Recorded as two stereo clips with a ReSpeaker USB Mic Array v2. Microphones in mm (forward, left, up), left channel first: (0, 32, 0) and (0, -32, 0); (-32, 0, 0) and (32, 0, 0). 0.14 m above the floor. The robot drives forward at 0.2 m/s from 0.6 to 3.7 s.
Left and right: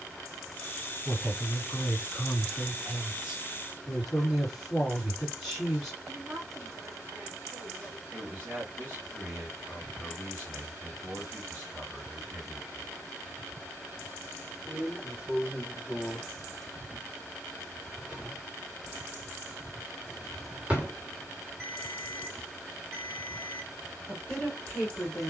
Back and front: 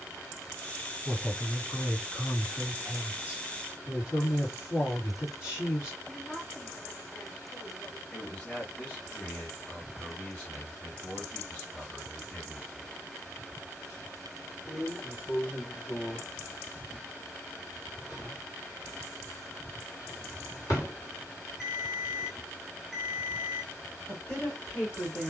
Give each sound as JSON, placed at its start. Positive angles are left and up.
{"t": 1.1, "sound": "a woman speaking", "azimuth_deg": 180, "distance_m": 1.7}
{"t": 6.1, "sound": "a woman speaking", "azimuth_deg": -115, "distance_m": 1.6}
{"t": 8.1, "sound": "a man speaking", "azimuth_deg": -135, "distance_m": 2.0}
{"t": 14.7, "sound": "a drawer", "azimuth_deg": -165, "distance_m": 1.3}
{"t": 21.6, "sound": "a ringtone", "azimuth_deg": -90, "distance_m": 0.7}
{"t": 24.1, "sound": "a woman speaking", "azimuth_deg": 160, "distance_m": 1.7}